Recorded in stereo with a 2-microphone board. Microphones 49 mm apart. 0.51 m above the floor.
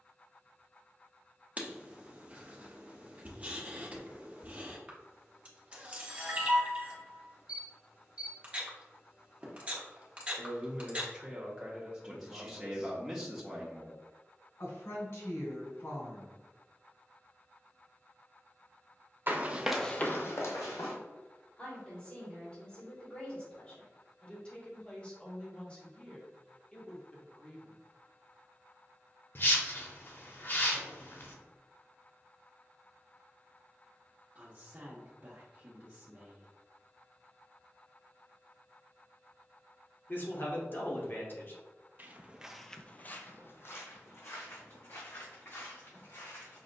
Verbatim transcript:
Her luminous trail guided us to What its did she say office. about Missus Langmuir? A frontier farm. I have been seeing their intimacy with the greatest pleasure. Had it taken place only once a year, it would have been a bereavement. I sank back in dismay. This will have a double advantage.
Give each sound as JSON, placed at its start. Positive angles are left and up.
{"t": 1.6, "sound": "writing", "side_deg": -25, "distance_m": 0.8}
{"t": 4.9, "sound": "a camera shutter", "side_deg": -25, "distance_m": 1.0}
{"t": 10.4, "sound": "a man speaking", "side_deg": -15, "distance_m": 0.9}
{"t": 12.1, "sound": "a man speaking", "side_deg": -10, "distance_m": 0.7}
{"t": 14.6, "sound": "a woman speaking", "side_deg": 60, "distance_m": 1.8}
{"t": 19.3, "sound": "running footsteps", "side_deg": -45, "distance_m": 1.0}
{"t": 21.6, "sound": "a woman speaking", "side_deg": 30, "distance_m": 1.8}
{"t": 24.2, "sound": "a woman speaking", "side_deg": 25, "distance_m": 1.1}
{"t": 29.4, "sound": "a whoosh", "side_deg": 45, "distance_m": 0.7}
{"t": 34.4, "sound": "a man speaking", "side_deg": -30, "distance_m": 0.8}
{"t": 40.1, "sound": "a man speaking", "side_deg": 45, "distance_m": 1.0}
{"t": 42.0, "sound": "footsteps", "side_deg": -40, "distance_m": 0.6}